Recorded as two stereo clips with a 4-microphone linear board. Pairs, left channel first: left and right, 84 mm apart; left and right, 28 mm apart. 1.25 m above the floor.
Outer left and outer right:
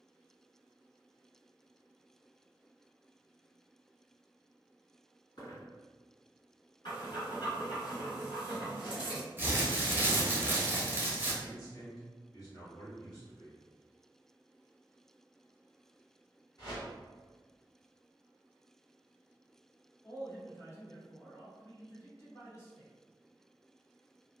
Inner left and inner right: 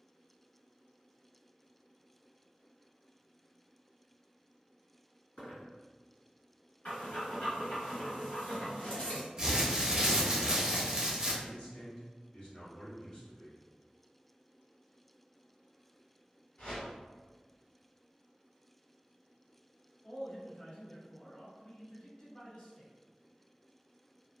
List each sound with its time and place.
5.4 s a dropped coin: 55° left (ahead or behind), 1.9 m
6.8 s breathing: 70° left (ahead or behind), 1.5 m
9.4 s crumpling: 25° right (ahead or behind), 0.6 m
11.4 s a man speaking: 45° left (ahead or behind), 1.2 m
16.6 s a whoosh: 55° left (ahead or behind), 1.5 m
20.0 s a man speaking: 35° left (ahead or behind), 0.9 m